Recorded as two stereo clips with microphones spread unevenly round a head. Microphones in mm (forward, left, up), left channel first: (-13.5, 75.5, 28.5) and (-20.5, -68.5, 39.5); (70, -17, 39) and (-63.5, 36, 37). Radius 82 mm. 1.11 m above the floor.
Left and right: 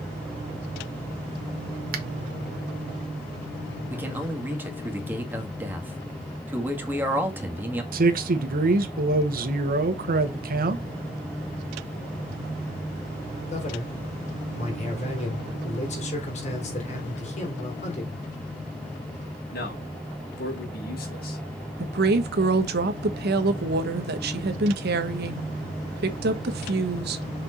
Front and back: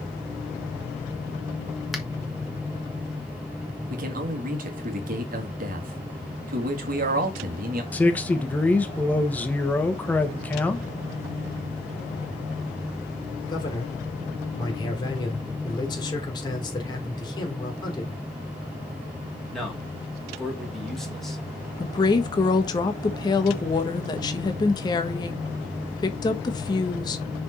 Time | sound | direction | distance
1.9 | a finger snap | 115° right | 1.3 m
3.9 | a man speaking | 170° right | 1.9 m
7.9 | a man speaking | 100° right | 1.3 m
13.5 | a man speaking | 40° left | 3.5 m
19.5 | a man speaking | 65° left | 2.5 m
21.8 | a woman speaking | 85° right | 1.2 m